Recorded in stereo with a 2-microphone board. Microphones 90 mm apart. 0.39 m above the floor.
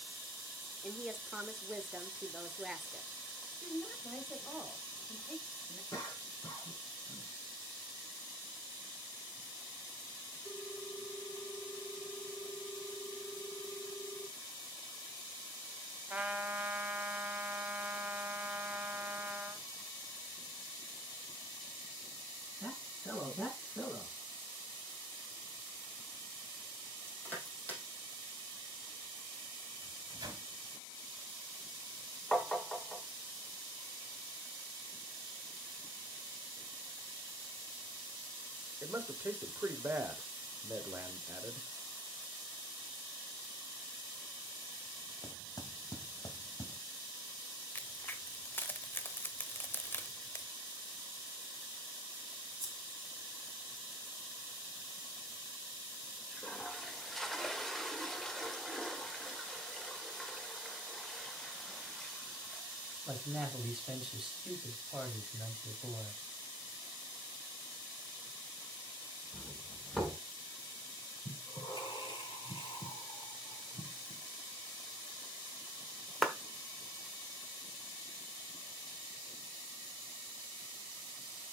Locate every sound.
0.8 s a woman speaking: 5° right (ahead or behind), 0.9 m
3.6 s a woman speaking: 5° left (ahead or behind), 2 m
5.9 s a cough: 40° left (ahead or behind), 4 m
10.4 s a ringtone: 35° left (ahead or behind), 3 m
16.1 s a trumpet: 20° right (ahead or behind), 0.7 m
22.6 s a man speaking: 20° left (ahead or behind), 4 m
27.1 s crushing: 20° left (ahead or behind), 3.5 m
29.8 s a microwave: 50° right (ahead or behind), 2.5 m
32.3 s tapping: 10° left (ahead or behind), 1.0 m
38.8 s a man speaking: 25° right (ahead or behind), 1.2 m
45.2 s knocking: 40° left (ahead or behind), 1.3 m
47.8 s a crack: 20° left (ahead or behind), 0.7 m
52.6 s scissors: 45° right (ahead or behind), 2.0 m
56.3 s a toilet flushing: 5° left (ahead or behind), 0.8 m
63.0 s a man speaking: 5° right (ahead or behind), 2.5 m
69.3 s a doorbell: 5° left (ahead or behind), 4.5 m
71.2 s breathing: 65° left (ahead or behind), 3.5 m
76.2 s a clap: 5° left (ahead or behind), 1.2 m